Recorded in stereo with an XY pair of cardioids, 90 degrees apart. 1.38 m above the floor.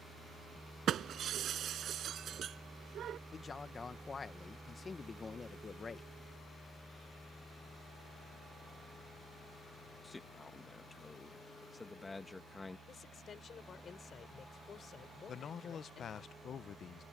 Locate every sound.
0.9 s breaking glass: 70° right
3.3 s a man speaking: 45° left
10.0 s a man speaking: 30° left
12.9 s a man speaking: 55° left
15.3 s a man speaking: 65° left